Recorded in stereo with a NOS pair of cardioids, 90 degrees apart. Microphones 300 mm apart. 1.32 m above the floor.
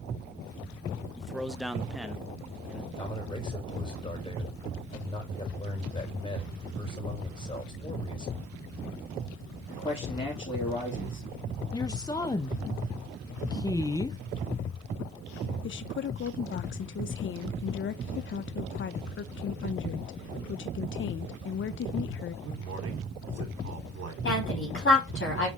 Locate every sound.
1.2 s a man speaking: straight ahead, 0.8 m; by 2.9 s 5° right, 1.7 m
3.0 s a man speaking: 15° left, 5 m
9.7 s a man speaking: 15° left, 3 m
11.7 s a woman speaking: 15° left, 1.0 m
15.6 s a woman speaking: 40° left, 0.7 m
22.4 s a man speaking: 55° right, 4 m
24.2 s a woman speaking: 40° left, 4 m